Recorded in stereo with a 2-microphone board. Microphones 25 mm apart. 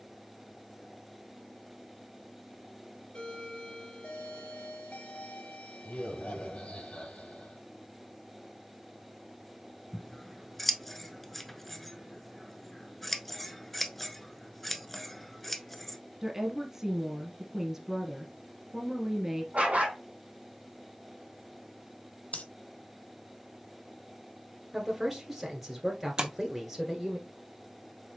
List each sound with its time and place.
3.1 s a doorbell: 50° left (ahead or behind), 3 m
9.9 s scissors: 10° left (ahead or behind), 0.6 m
16.2 s a woman speaking: 10° right (ahead or behind), 1.5 m
19.5 s a dog barking: 60° right (ahead or behind), 2.0 m
22.3 s breathing: 60° left (ahead or behind), 0.6 m
24.7 s a man speaking: 10° right (ahead or behind), 1.3 m
26.2 s tapping: 30° right (ahead or behind), 0.9 m